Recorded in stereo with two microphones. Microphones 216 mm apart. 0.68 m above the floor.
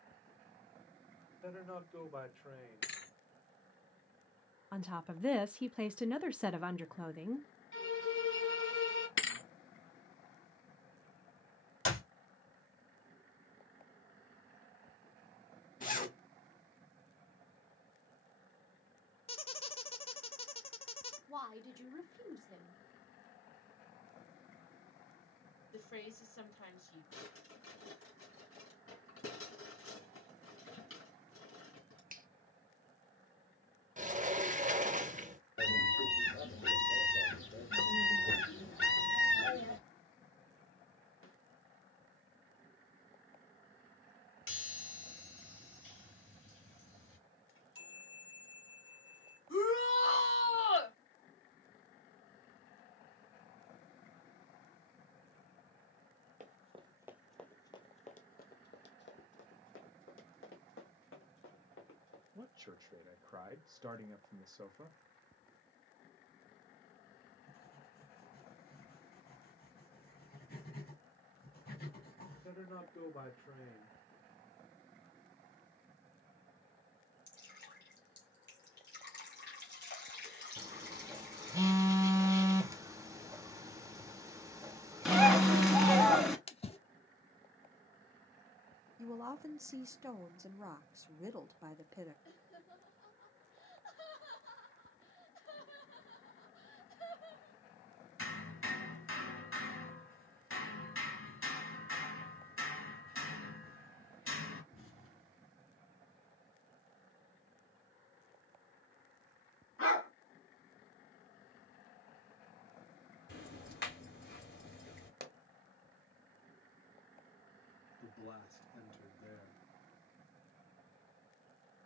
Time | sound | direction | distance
1.4 | a man speaking | 5° right (ahead or behind) | 1.6 m
2.8 | a thud | 55° left (ahead or behind) | 0.6 m
4.7 | a woman speaking | 5° right (ahead or behind) | 0.5 m
7.7 | a violin | 75° left (ahead or behind) | 2.5 m
9.2 | a thud | 65° left (ahead or behind) | 0.5 m
11.8 | a clap | 80° left | 3 m
15.8 | a zipper | 40° left (ahead or behind) | 1.6 m
19.3 | a squeak | 25° left (ahead or behind) | 0.6 m
21.3 | a woman speaking | 15° right (ahead or behind) | 1.5 m
25.7 | a woman speaking | 80° left | 2.5 m
27.1 | a drawer | 85° left | 3.5 m
32.1 | a finger snap | 40° right (ahead or behind) | 0.6 m
34.0 | a sliding door | 35° right (ahead or behind) | 0.5 m
35.6 | a scream | 70° left (ahead or behind) | 2.5 m
41.2 | a snare drum | 70° left (ahead or behind) | 1.8 m
44.5 | a chime | 80° left | 2 m
47.5 | a chime | 85° left | 3 m
49.5 | a shout | 75° left (ahead or behind) | 3.5 m
56.4 | running footsteps | 35° right (ahead or behind) | 0.8 m
62.4 | a man speaking | 15° right (ahead or behind) | 0.9 m
67.5 | writing | 45° left (ahead or behind) | 1.8 m
72.4 | a man speaking | 40° left (ahead or behind) | 1.7 m
77.3 | dripping | 55° left (ahead or behind) | 3 m
80.6 | a phone buzzing | 15° right (ahead or behind) | 0.8 m
85.0 | a bird | centre (ahead or behind) | 1.3 m
86.5 | a splash | 25° left (ahead or behind) | 0.8 m
89.0 | a woman speaking | 15° right (ahead or behind) | 0.6 m
92.2 | laughter | 70° left (ahead or behind) | 2.5 m
98.2 | hammering | 80° left | 3 m
104.7 | an explosion | 75° left (ahead or behind) | 3.5 m
109.8 | a dog barking | 90° left | 2.5 m
113.3 | ticking | 55° left (ahead or behind) | 3.5 m
115.2 | a pop | 50° right (ahead or behind) | 0.9 m
118.0 | a man speaking | 80° left | 3.5 m